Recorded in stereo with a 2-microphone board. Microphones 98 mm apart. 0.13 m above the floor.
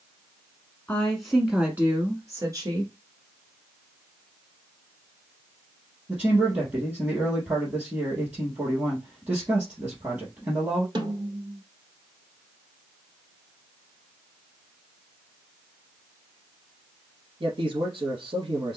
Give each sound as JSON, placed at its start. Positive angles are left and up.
{"t": 0.9, "sound": "a woman speaking", "side_deg": 15, "distance_m": 1.1}
{"t": 6.1, "sound": "a man speaking", "side_deg": -25, "distance_m": 2.5}
{"t": 10.9, "sound": "a snare drum", "side_deg": -45, "distance_m": 1.3}
{"t": 17.4, "sound": "a man speaking", "side_deg": -50, "distance_m": 3.0}